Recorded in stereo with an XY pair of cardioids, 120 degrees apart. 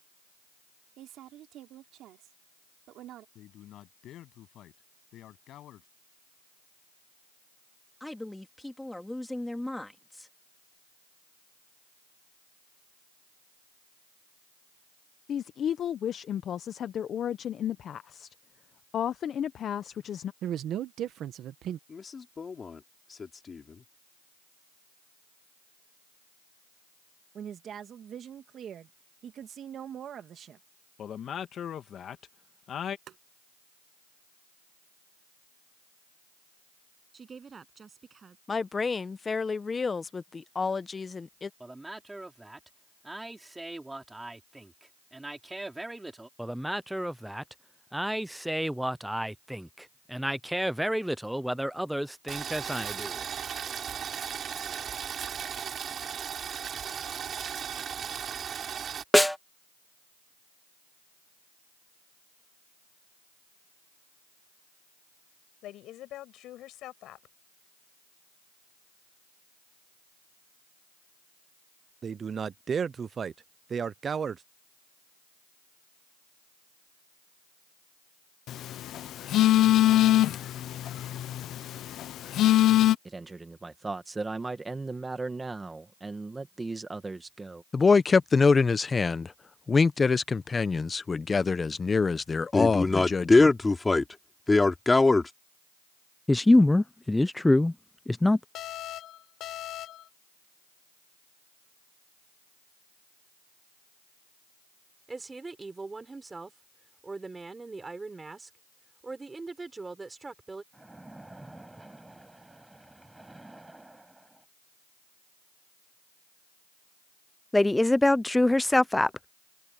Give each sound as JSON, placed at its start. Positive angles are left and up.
{"t": 1.0, "sound": "a woman speaking", "azimuth_deg": -70}
{"t": 3.4, "sound": "a man speaking", "azimuth_deg": 60}
{"t": 8.0, "sound": "a woman speaking", "azimuth_deg": 5}
{"t": 15.3, "sound": "a woman speaking", "azimuth_deg": 50}
{"t": 20.4, "sound": "a man speaking", "azimuth_deg": -60}
{"t": 21.9, "sound": "a man speaking", "azimuth_deg": 30}
{"t": 27.4, "sound": "a woman speaking", "azimuth_deg": -50}
{"t": 31.0, "sound": "a man speaking", "azimuth_deg": 50}
{"t": 33.1, "sound": "boiling", "azimuth_deg": -55}
{"t": 37.1, "sound": "a woman speaking", "azimuth_deg": -30}
{"t": 38.5, "sound": "a woman speaking", "azimuth_deg": 25}
{"t": 41.6, "sound": "a man speaking", "azimuth_deg": -10}
{"t": 46.4, "sound": "a man speaking", "azimuth_deg": -5}
{"t": 52.3, "sound": "boiling", "azimuth_deg": -45}
{"t": 59.1, "sound": "a snare drum", "azimuth_deg": 0}
{"t": 65.6, "sound": "a woman speaking", "azimuth_deg": 70}
{"t": 72.0, "sound": "a man speaking", "azimuth_deg": -35}
{"t": 78.5, "sound": "a phone buzzing", "azimuth_deg": 60}
{"t": 83.0, "sound": "a man speaking", "azimuth_deg": -20}
{"t": 87.7, "sound": "a man speaking", "azimuth_deg": 25}
{"t": 92.5, "sound": "a man speaking", "azimuth_deg": 15}
{"t": 96.3, "sound": "a man speaking", "azimuth_deg": 10}
{"t": 98.5, "sound": "an alarm", "azimuth_deg": 65}
{"t": 105.1, "sound": "a woman speaking", "azimuth_deg": -20}
{"t": 110.7, "sound": "a splash", "azimuth_deg": -10}
{"t": 117.5, "sound": "a woman speaking", "azimuth_deg": 10}